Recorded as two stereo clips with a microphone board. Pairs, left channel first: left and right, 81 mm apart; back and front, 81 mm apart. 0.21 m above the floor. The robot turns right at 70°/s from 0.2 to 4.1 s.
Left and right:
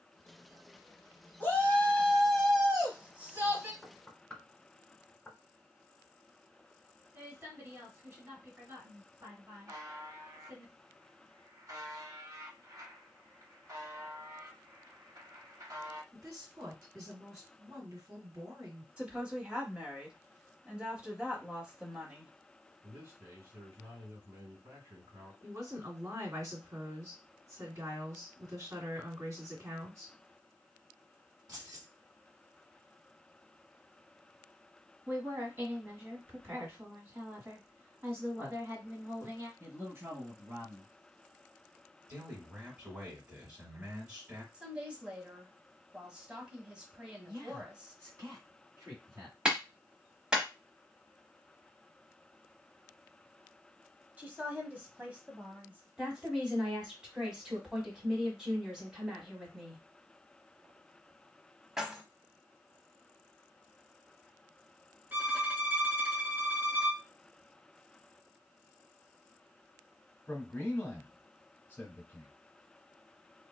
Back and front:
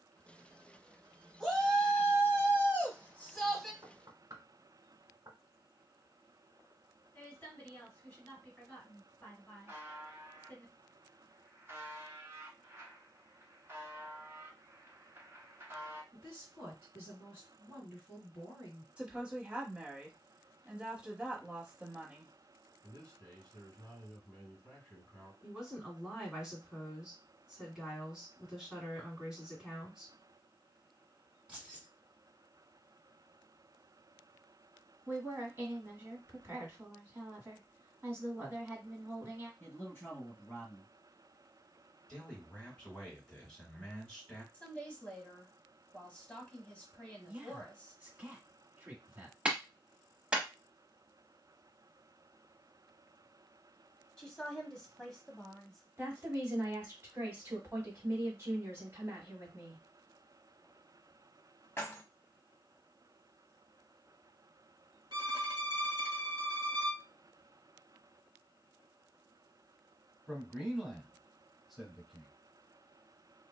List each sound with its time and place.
1.4 s a shout: 100° left, 1.0 m; by 3.7 s 100° right, 1.0 m
3.8 s knocking: 15° right, 1.1 m; by 5.4 s 5° left, 1.1 m
7.1 s a woman speaking: 130° right, 1.9 m
9.7 s a buzzer: 60° right, 1.6 m
16.1 s a woman speaking: 75° right, 1.9 m
19.0 s a woman speaking: 45° right, 1.1 m
22.8 s a man speaking: 115° right, 2.0 m
25.4 s a woman speaking: 80° right, 2 m
31.5 s keys jangling: 70° right, 1.4 m
35.1 s a woman speaking: 45° right, 1.4 m
39.6 s a man speaking: 125° right, 2 m
42.1 s a man speaking: 120° right, 1.3 m
44.5 s a woman speaking: 140° right, 1.2 m
47.3 s a man speaking: 55° right, 1.9 m
49.5 s a clap: 40° right, 0.8 m
54.2 s a woman speaking: 110° right, 1.0 m
56.0 s a woman speaking: 20° right, 1.3 m
61.8 s keys jangling: 165° right, 0.7 m
65.1 s a violin: 25° right, 0.6 m
70.3 s a man speaking: 85° left, 1.1 m